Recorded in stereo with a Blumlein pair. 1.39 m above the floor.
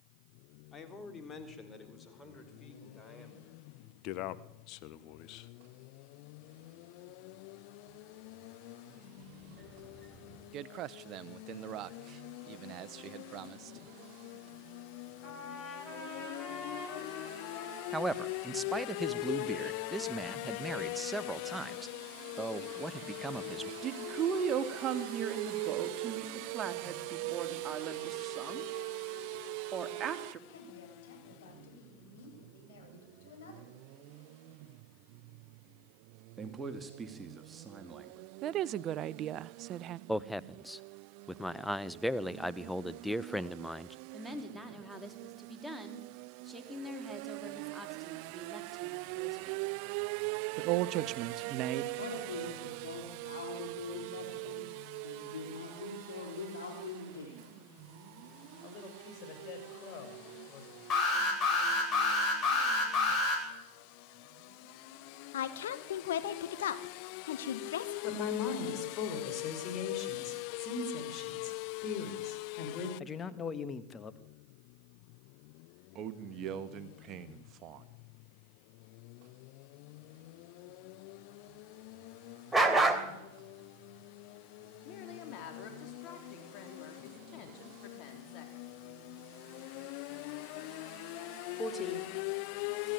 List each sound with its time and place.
0.7 s a man speaking: 20° left, 3.5 m; by 3.9 s 15° left, 6.5 m
4.0 s a man speaking: 40° left, 1.3 m
9.1 s a sliding door: 5° left, 5.5 m
10.5 s a man speaking: 35° right, 1.2 m
15.2 s a trumpet: 30° left, 9.5 m
17.9 s a man speaking: 5° right, 1.5 m
23.8 s a woman speaking: 25° right, 2.5 m
30.5 s a woman speaking: 55° left, 9.5 m
36.4 s a man speaking: 15° right, 2 m
38.4 s a woman speaking: 30° right, 0.8 m
40.1 s a man speaking: 5° left, 0.8 m
44.0 s a woman speaking: straight ahead, 3.5 m
50.6 s a man speaking: 35° right, 1.2 m
52.0 s a man speaking: 65° left, 3.5 m
58.6 s a man speaking: 40° left, 7 m
60.9 s an alarm: 25° left, 10 m
65.3 s a woman speaking: 60° left, 1.3 m
68.0 s a woman speaking: 35° left, 5.5 m
73.0 s a man speaking: 20° left, 1.7 m
76.0 s a man speaking: 35° right, 1.4 m
82.5 s a dog barking: 5° right, 3 m
84.8 s a woman speaking: 40° left, 4 m
91.6 s a woman speaking: 15° left, 4 m